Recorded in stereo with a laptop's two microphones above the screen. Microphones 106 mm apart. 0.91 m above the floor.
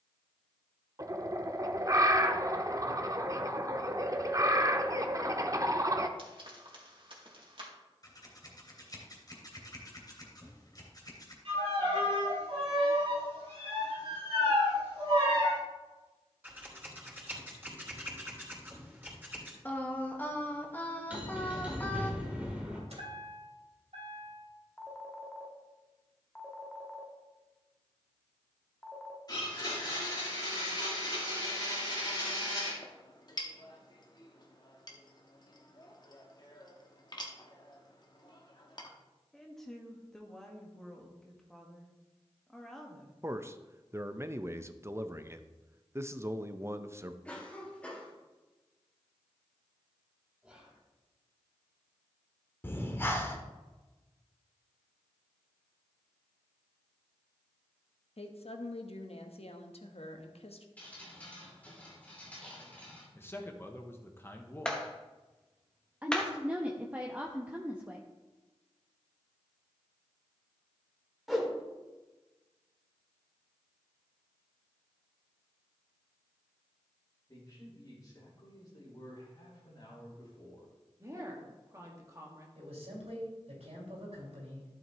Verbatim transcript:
Uh, uh, uh, uh, uh. Into the wide world, good father. Or out of. Of course, there are many ways of delivering it. This is only one of several. Kate suddenly drew Nancy Ellen to her and kissed her. Your second mother was the kind wolf. I must have known it if I had often come this way. They should be exactly as they were half an hour before. There, cried the comrade. It was simply the camp of a company.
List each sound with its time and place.
1.0 s a bird: 35° right (ahead or behind), 0.7 m
6.2 s frying: 50° right (ahead or behind), 2.5 m
8.0 s scissors: 35° left (ahead or behind), 3 m
11.4 s a violin: 55° right (ahead or behind), 5 m
16.4 s scissors: 15° right (ahead or behind), 3.5 m
19.6 s singing: 20° left (ahead or behind), 0.8 m
21.1 s a bell: 10° right (ahead or behind), 1.8 m
22.9 s a chime: 85° right, 3 m
24.8 s a phone ringing: 10° left (ahead or behind), 1.0 m
29.3 s a blender: 40° left (ahead or behind), 3.5 m
32.8 s a clink: 40° left (ahead or behind), 1.0 m
39.3 s a woman speaking: 5° left (ahead or behind), 1.2 m
43.2 s a man speaking: 25° right (ahead or behind), 0.6 m
47.2 s a cough: 15° left (ahead or behind), 1.6 m
50.4 s whispering: 10° right (ahead or behind), 2.5 m
52.6 s breathing: 20° left (ahead or behind), 0.7 m
58.2 s a woman speaking: 70° left (ahead or behind), 0.9 m
60.8 s dripping: 15° left (ahead or behind), 2.5 m
63.1 s a man speaking: 20° left (ahead or behind), 1.0 m
64.7 s a clap: 10° left (ahead or behind), 1.0 m
66.0 s a woman speaking: 15° right (ahead or behind), 0.8 m
71.3 s a whoosh: centre (ahead or behind), 2 m
77.3 s a man speaking: 40° left (ahead or behind), 4 m
81.0 s a woman speaking: 30° right (ahead or behind), 1.4 m
82.5 s a man speaking: 70° right (ahead or behind), 4.5 m